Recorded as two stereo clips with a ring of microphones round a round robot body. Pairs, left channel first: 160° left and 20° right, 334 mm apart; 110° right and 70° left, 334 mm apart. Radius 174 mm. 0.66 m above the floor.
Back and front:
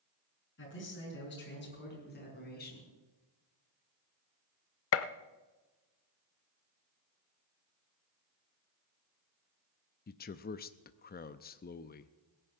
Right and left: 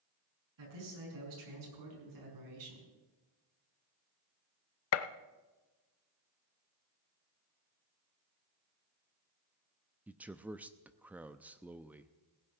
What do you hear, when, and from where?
0.6 s a man speaking: 100° left, 6.5 m; by 2.9 s 95° left, 5.5 m
4.9 s a gunshot: 155° right, 0.5 m
10.1 s a man speaking: 150° left, 0.6 m